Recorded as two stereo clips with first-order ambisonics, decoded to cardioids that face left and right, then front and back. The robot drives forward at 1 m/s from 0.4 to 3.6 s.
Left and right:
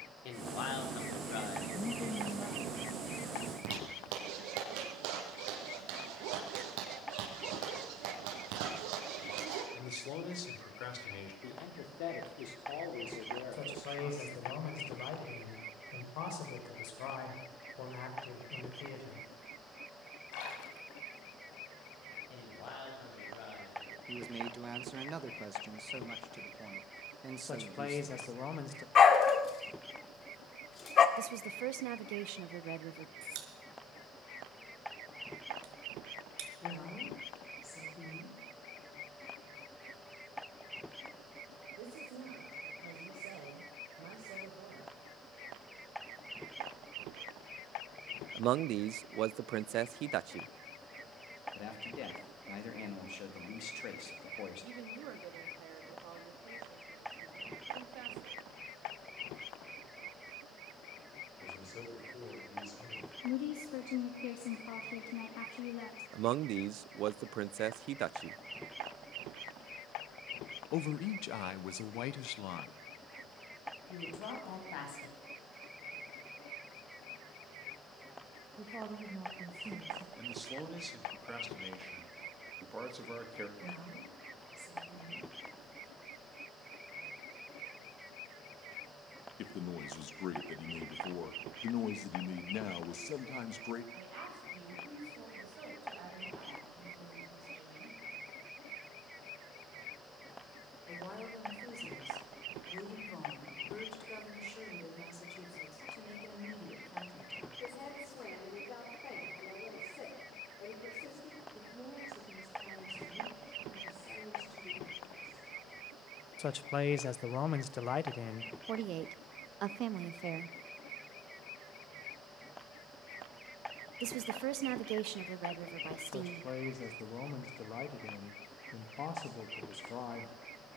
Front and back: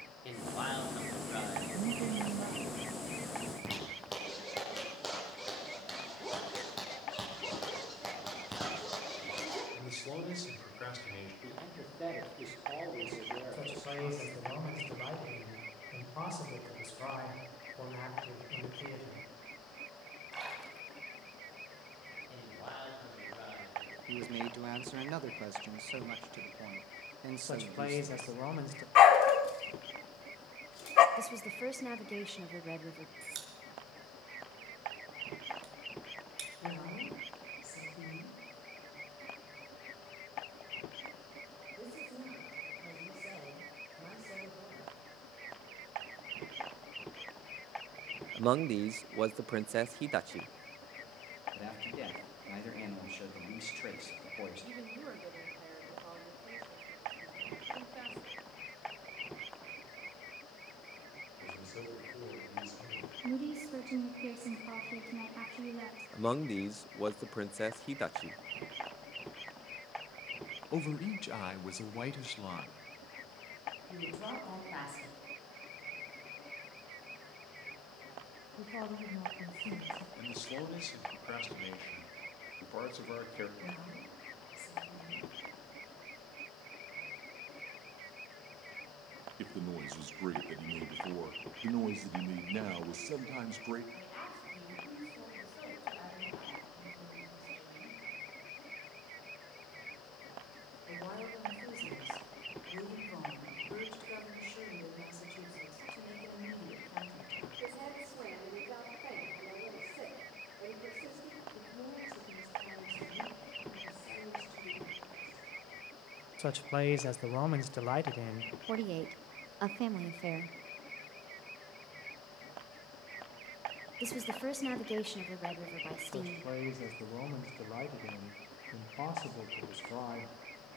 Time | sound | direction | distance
0.2 | a man speaking | 55° left | 5 m
1.7 | a woman speaking | 170° left | 2.0 m
3.5 | a zipper | 80° right | 9 m
9.7 | a man speaking | 55° left | 5.5 m
11.4 | a man speaking | 90° left | 3.5 m
13.5 | a man speaking | 65° left | 8 m
20.3 | a splash | 85° left | 5 m
22.3 | a man speaking | 55° left | 9 m
24.1 | a man speaking | 160° right | 1.6 m
27.4 | a man speaking | 25° left | 2.5 m
28.9 | a dog barking | 30° left | 2 m
31.2 | a woman speaking | 90° right | 1.2 m
33.2 | a pop | 120° right | 4 m
36.6 | a woman speaking | 15° left | 5 m
41.8 | a woman speaking | 90° right | 6 m
48.4 | a man speaking | 135° right | 0.6 m
51.5 | a man speaking | 45° left | 3.5 m
54.6 | a woman speaking | 120° right | 3.5 m
61.4 | a man speaking | 30° left | 7.5 m
63.2 | a woman speaking | 110° left | 3 m
66.1 | a man speaking | 80° right | 0.5 m
70.7 | a man speaking | 55° left | 1.3 m
73.9 | a woman speaking | 60° left | 9.5 m
78.6 | a woman speaking | 15° right | 3 m
80.2 | a man speaking | 10° right | 3 m
83.6 | a woman speaking | 30° right | 7 m
89.4 | a man speaking | 140° left | 2 m
93.9 | a woman speaking | 45° right | 9.5 m
100.9 | a woman speaking | 20° left | 5.5 m
107.6 | a woman speaking | 145° left | 6 m
111.5 | a woman speaking | 5° right | 4 m
116.4 | a man speaking | 30° left | 1.0 m
118.7 | a woman speaking | 140° right | 0.9 m
124.0 | a woman speaking | 85° right | 1.9 m
126.1 | a man speaking | 35° left | 2 m